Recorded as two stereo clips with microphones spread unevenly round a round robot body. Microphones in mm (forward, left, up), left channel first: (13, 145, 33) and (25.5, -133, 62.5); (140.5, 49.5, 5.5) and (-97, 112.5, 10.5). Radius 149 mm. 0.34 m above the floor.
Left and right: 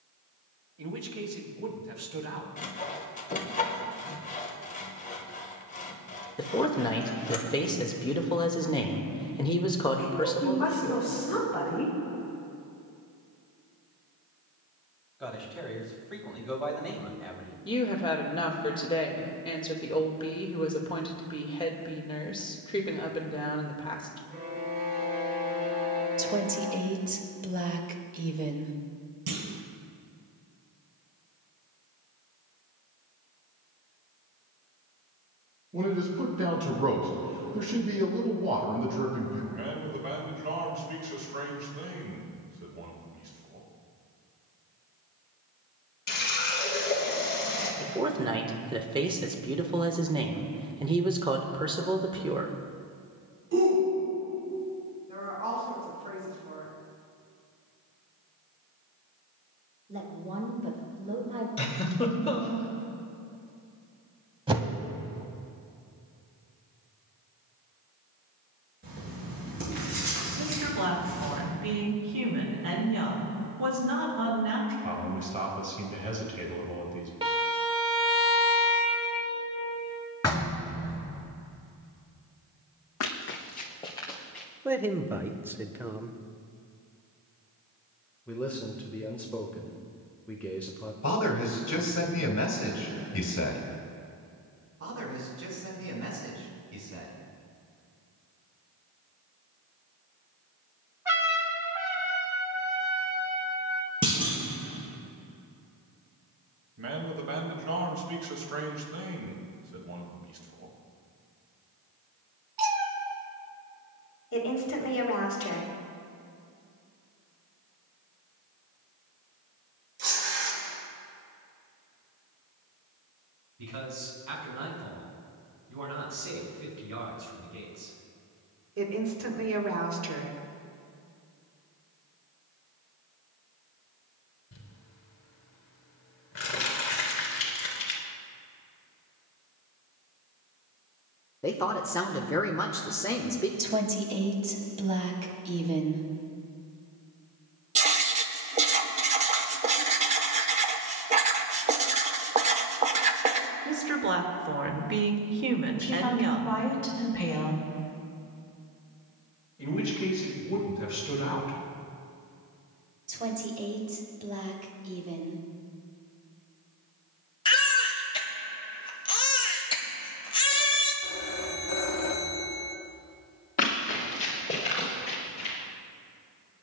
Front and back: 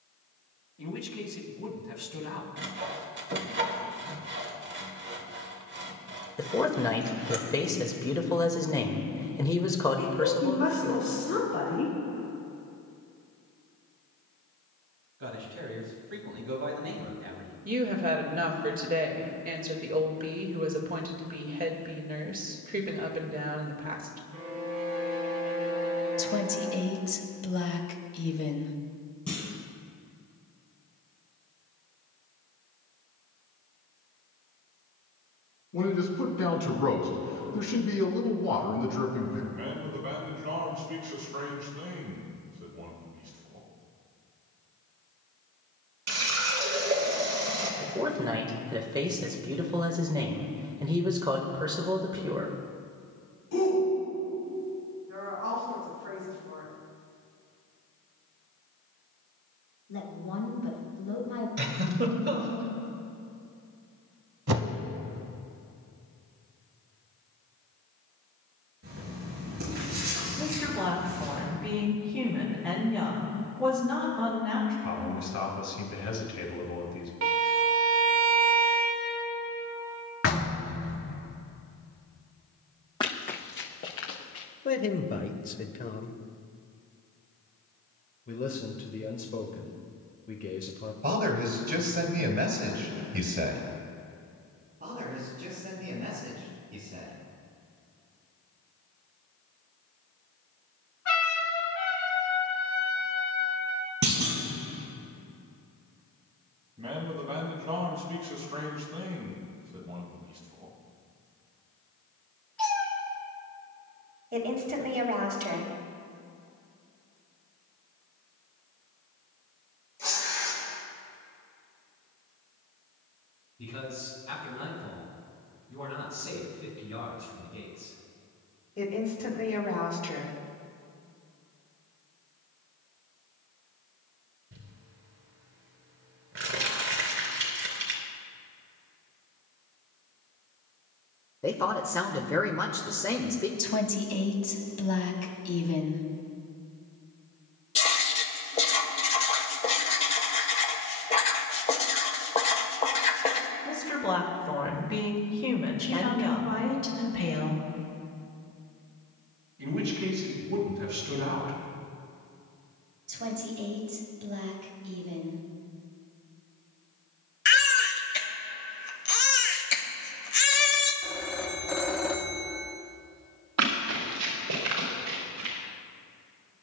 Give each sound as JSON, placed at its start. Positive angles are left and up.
{"t": 0.8, "sound": "a man speaking", "azimuth_deg": -55, "distance_m": 2.0}
{"t": 2.6, "sound": "sawing", "azimuth_deg": 140, "distance_m": 1.2}
{"t": 6.4, "sound": "a man speaking", "azimuth_deg": 45, "distance_m": 1.3}
{"t": 10.0, "sound": "a woman speaking", "azimuth_deg": 15, "distance_m": 3.5}
{"t": 15.2, "sound": "a man speaking", "azimuth_deg": 180, "distance_m": 2.0}
{"t": 17.6, "sound": "a woman speaking", "azimuth_deg": 145, "distance_m": 1.4}
{"t": 24.3, "sound": "a violin", "azimuth_deg": -145, "distance_m": 2.5}
{"t": 26.2, "sound": "a woman speaking", "azimuth_deg": -30, "distance_m": 1.6}
{"t": 29.3, "sound": "a clunk", "azimuth_deg": -100, "distance_m": 3.0}
{"t": 35.7, "sound": "a man speaking", "azimuth_deg": -20, "distance_m": 3.0}
{"t": 39.5, "sound": "a man speaking", "azimuth_deg": -145, "distance_m": 2.5}
{"t": 46.1, "sound": "a running tap", "azimuth_deg": 150, "distance_m": 2.5}
{"t": 47.8, "sound": "a man speaking", "azimuth_deg": -150, "distance_m": 1.1}
{"t": 53.5, "sound": "a shout", "azimuth_deg": -45, "distance_m": 2.5}
{"t": 55.1, "sound": "a woman speaking", "azimuth_deg": -155, "distance_m": 4.5}
{"t": 59.9, "sound": "a woman speaking", "azimuth_deg": -20, "distance_m": 4.5}
{"t": 61.6, "sound": "a giggle", "azimuth_deg": 145, "distance_m": 1.7}
{"t": 64.5, "sound": "a whoosh", "azimuth_deg": -165, "distance_m": 1.1}
{"t": 68.8, "sound": "writing", "azimuth_deg": -145, "distance_m": 5.0}
{"t": 70.4, "sound": "a woman speaking", "azimuth_deg": -100, "distance_m": 4.5}
{"t": 74.8, "sound": "a man speaking", "azimuth_deg": -25, "distance_m": 4.5}
{"t": 77.2, "sound": "a violin", "azimuth_deg": -160, "distance_m": 1.0}
{"t": 80.2, "sound": "knocking", "azimuth_deg": 15, "distance_m": 4.0}
{"t": 83.0, "sound": "running footsteps", "azimuth_deg": 60, "distance_m": 1.5}
{"t": 84.7, "sound": "a man speaking", "azimuth_deg": 0, "distance_m": 0.9}
{"t": 88.3, "sound": "a man speaking", "azimuth_deg": 20, "distance_m": 1.2}
{"t": 91.0, "sound": "a man speaking", "azimuth_deg": 125, "distance_m": 2.5}
{"t": 94.8, "sound": "a man speaking", "azimuth_deg": -130, "distance_m": 4.0}
{"t": 101.0, "sound": "a trumpet", "azimuth_deg": -5, "distance_m": 5.0}
{"t": 104.0, "sound": "a clunk", "azimuth_deg": -160, "distance_m": 3.5}
{"t": 106.8, "sound": "a man speaking", "azimuth_deg": -125, "distance_m": 1.9}
{"t": 112.6, "sound": "a cat meowing", "azimuth_deg": -100, "distance_m": 2.5}
{"t": 114.3, "sound": "a woman speaking", "azimuth_deg": 120, "distance_m": 2.5}
{"t": 120.0, "sound": "tearing paper", "azimuth_deg": -95, "distance_m": 3.5}
{"t": 123.6, "sound": "a man speaking", "azimuth_deg": -85, "distance_m": 4.5}
{"t": 128.8, "sound": "a woman speaking", "azimuth_deg": -65, "distance_m": 2.0}
{"t": 134.5, "sound": "crumpling", "azimuth_deg": 135, "distance_m": 2.5}
{"t": 141.4, "sound": "a woman speaking", "azimuth_deg": 45, "distance_m": 1.0}
{"t": 143.6, "sound": "a woman speaking", "azimuth_deg": -20, "distance_m": 2.0}
{"t": 147.8, "sound": "writing", "azimuth_deg": -35, "distance_m": 0.9}
{"t": 153.7, "sound": "a woman speaking", "azimuth_deg": -70, "distance_m": 1.5}
{"t": 155.8, "sound": "a woman speaking", "azimuth_deg": 15, "distance_m": 3.5}
{"t": 159.6, "sound": "a man speaking", "azimuth_deg": 160, "distance_m": 3.0}
{"t": 163.1, "sound": "a woman speaking", "azimuth_deg": -150, "distance_m": 2.0}
{"t": 167.4, "sound": "a baby crying", "azimuth_deg": 25, "distance_m": 1.3}
{"t": 171.0, "sound": "a phone ringing", "azimuth_deg": 70, "distance_m": 1.8}
{"t": 173.6, "sound": "running footsteps", "azimuth_deg": 155, "distance_m": 4.0}